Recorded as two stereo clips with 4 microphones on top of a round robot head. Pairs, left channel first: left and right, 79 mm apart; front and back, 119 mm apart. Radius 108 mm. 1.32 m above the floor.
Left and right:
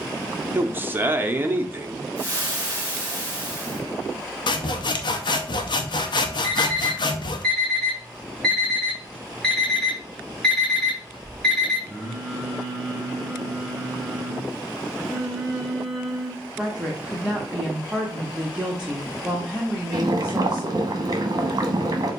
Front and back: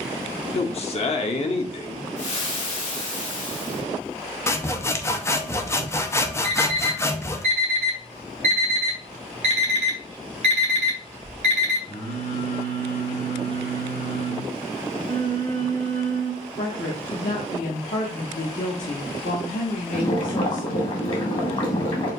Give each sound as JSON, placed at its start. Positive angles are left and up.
{"t": 0.6, "sound": "a man speaking", "azimuth_deg": -25, "distance_m": 0.7}
{"t": 2.2, "sound": "frying", "azimuth_deg": -20, "distance_m": 3.0}
{"t": 4.5, "sound": "sawing", "azimuth_deg": 70, "distance_m": 0.7}
{"t": 6.4, "sound": "an alarm clock", "azimuth_deg": 175, "distance_m": 1.0}
{"t": 11.9, "sound": "singing", "azimuth_deg": 5, "distance_m": 3.0}
{"t": 16.6, "sound": "a woman speaking", "azimuth_deg": -10, "distance_m": 1.0}
{"t": 19.9, "sound": "boiling", "azimuth_deg": -55, "distance_m": 0.9}